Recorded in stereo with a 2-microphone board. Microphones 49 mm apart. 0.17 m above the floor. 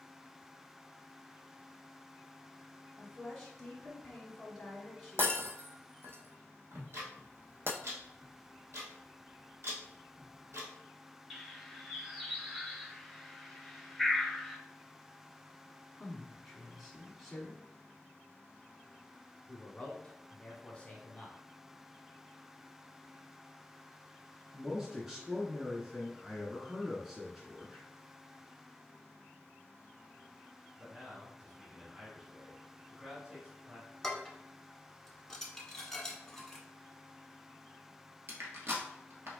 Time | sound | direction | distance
3.0 | a woman speaking | centre (ahead or behind) | 1.2 m
5.2 | breaking glass | 55° right (ahead or behind) | 0.7 m
6.7 | ticking | 60° right (ahead or behind) | 1.9 m
11.3 | a bird | 5° right (ahead or behind) | 1.3 m
16.0 | a man speaking | centre (ahead or behind) | 1.0 m
19.5 | a man speaking | 25° left (ahead or behind) | 1.1 m
24.5 | a man speaking | 10° right (ahead or behind) | 1.6 m
30.8 | a man speaking | 10° right (ahead or behind) | 1.4 m
34.0 | dishes clattering | 10° left (ahead or behind) | 1.1 m
38.3 | crushing | 60° right (ahead or behind) | 1.5 m